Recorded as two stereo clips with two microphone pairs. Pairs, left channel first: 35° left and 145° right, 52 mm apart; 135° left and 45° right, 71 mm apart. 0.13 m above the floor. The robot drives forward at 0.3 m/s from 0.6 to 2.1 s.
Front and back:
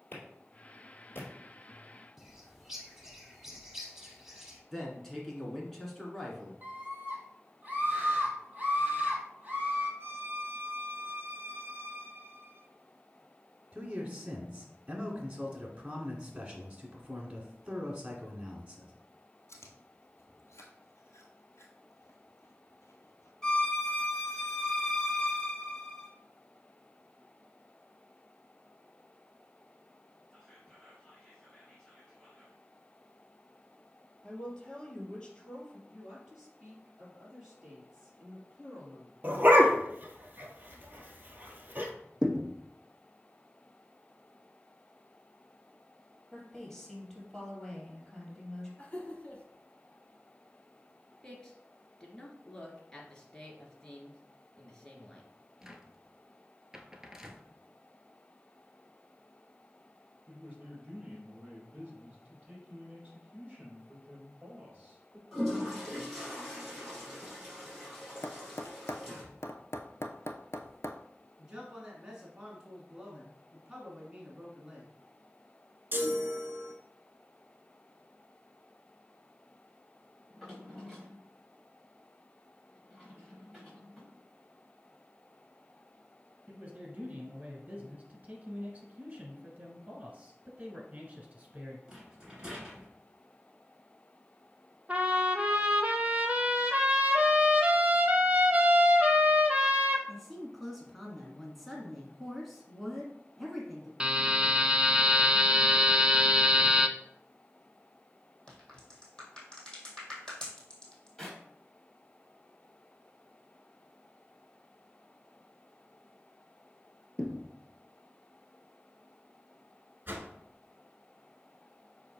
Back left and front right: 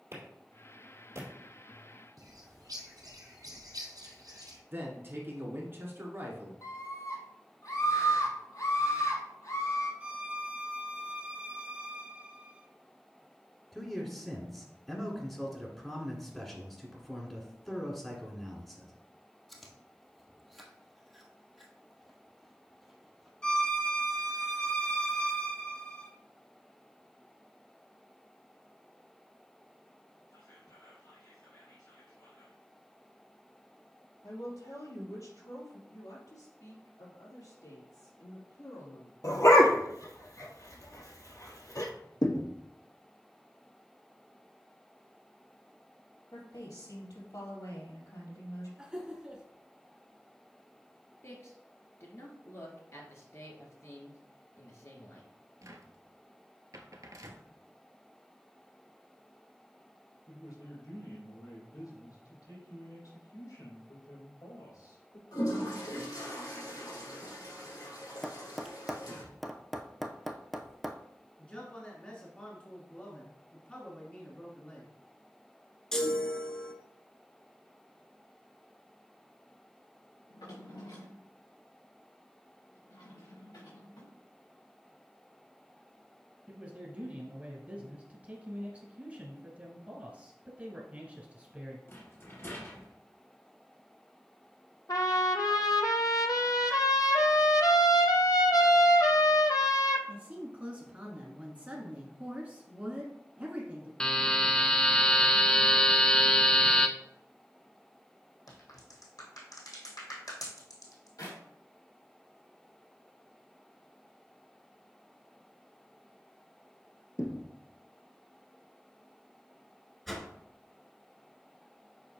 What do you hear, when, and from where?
0.1 s a clap: 5° right, 3 m
2.2 s a bird: 60° right, 2 m
4.7 s a man speaking: 45° right, 1.8 m
6.6 s a scream: 155° left, 3 m
10.0 s a violin: 115° right, 0.7 m
13.7 s a man speaking: 150° right, 1.5 m
19.5 s chewing: 45° left, 1.3 m
23.4 s a violin: 95° left, 1.4 m
30.3 s whispering: 115° left, 3 m
34.2 s a woman speaking: 110° left, 2.5 m
35.9 s a woman speaking: 140° left, 3 m
39.2 s a dog barking: 165° left, 1.1 m
42.2 s a thud: 140° left, 1.2 m
46.3 s a woman speaking: 120° left, 3 m
48.8 s laughter: 20° left, 1.5 m
51.2 s a man speaking: 110° left, 2.0 m
55.6 s a cupboard door: 65° right, 0.7 m
60.3 s a man speaking: 150° left, 3.5 m
65.3 s a toilet flushing: 135° left, 3.5 m
68.2 s tapping: 45° left, 0.7 m
71.4 s a man speaking: 165° left, 1.3 m
75.9 s a chime: 150° right, 0.8 m
80.3 s a drawer: 125° left, 4 m
86.5 s a man speaking: 100° right, 1.4 m
91.9 s a rattle: 150° left, 2 m
94.9 s a trumpet: 155° left, 0.7 m
100.1 s a woman speaking: 50° right, 1.3 m
104.0 s a buzzer: 170° right, 0.5 m
108.5 s a crack: 115° left, 2.5 m
111.2 s a clap: 120° left, 3 m
117.2 s a thud: 100° left, 1.2 m
120.1 s a whoosh: 140° right, 1.2 m